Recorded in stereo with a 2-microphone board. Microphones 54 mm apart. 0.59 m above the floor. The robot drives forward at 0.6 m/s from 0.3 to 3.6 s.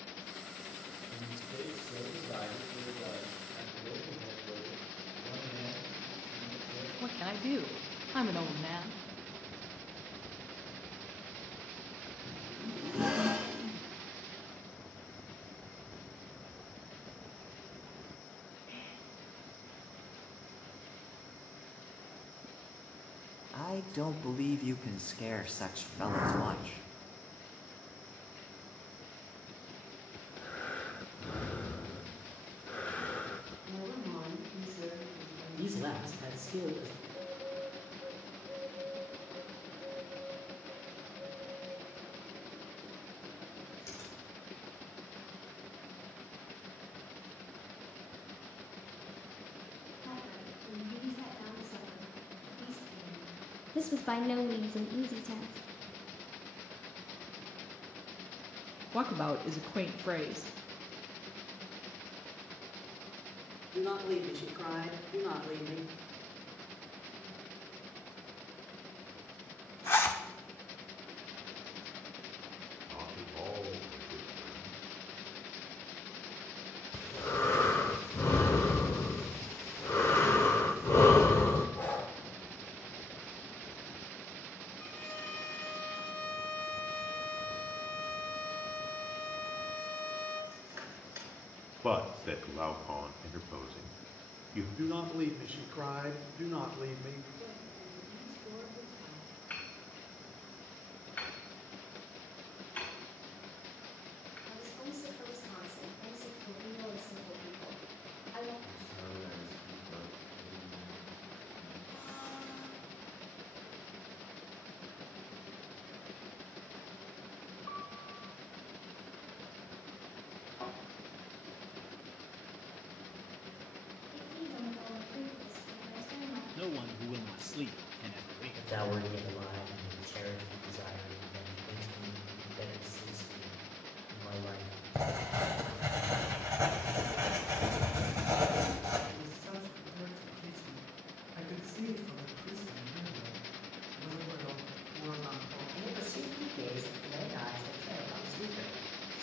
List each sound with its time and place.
1.1 s a man speaking: 85° left, 6 m; by 6.9 s 75° left (ahead or behind), 6 m
7.0 s a woman speaking: 15° right (ahead or behind), 0.7 m
12.2 s a zipper: 20° right (ahead or behind), 1.2 m
18.7 s whispering: 55° left (ahead or behind), 3 m
23.5 s a man speaking: 20° left (ahead or behind), 0.6 m
25.9 s a whoosh: 80° right, 2.5 m
30.2 s breathing: 30° left (ahead or behind), 0.7 m
33.7 s a woman speaking: 30° right (ahead or behind), 6.5 m
35.6 s a man speaking: 60° right (ahead or behind), 1.2 m
37.0 s a bird: 40° right (ahead or behind), 1.1 m
43.9 s a finger snap: 70° left (ahead or behind), 5.5 m
50.0 s a woman speaking: 75° left (ahead or behind), 4 m
53.8 s a woman speaking: 20° left (ahead or behind), 0.7 m
58.9 s a woman speaking: 10° right (ahead or behind), 0.6 m
63.7 s a man speaking: 5° right (ahead or behind), 2.5 m
69.9 s a zipper: 50° left (ahead or behind), 0.9 m
72.9 s a man speaking: 40° right (ahead or behind), 2.5 m
76.9 s breathing: 55° left (ahead or behind), 1.0 m
81.8 s breathing: 55° left (ahead or behind), 4.5 m
84.8 s a violin: 35° left (ahead or behind), 2 m
90.5 s crushing: 70° right (ahead or behind), 3 m
91.8 s a man speaking: 15° right (ahead or behind), 0.9 m
94.8 s a man speaking: 30° right (ahead or behind), 1.3 m
97.4 s a woman speaking: 80° right, 4.5 m
99.5 s hammering: 35° left (ahead or behind), 4.5 m
104.5 s a woman speaking: 80° left, 6.5 m
108.6 s a man speaking: 60° left (ahead or behind), 7 m
111.9 s a blender: 45° left (ahead or behind), 4 m
117.7 s a piano: 75° left (ahead or behind), 1.0 m
120.6 s a thud: 80° left, 4.5 m
124.1 s a woman speaking: 50° left (ahead or behind), 6.5 m
126.5 s a man speaking: 10° right (ahead or behind), 0.6 m
128.6 s a man speaking: 70° left (ahead or behind), 2 m
134.9 s writing: 75° right (ahead or behind), 1.5 m
139.1 s a man speaking: 80° right, 6.5 m
145.7 s a man speaking: 45° right (ahead or behind), 3.5 m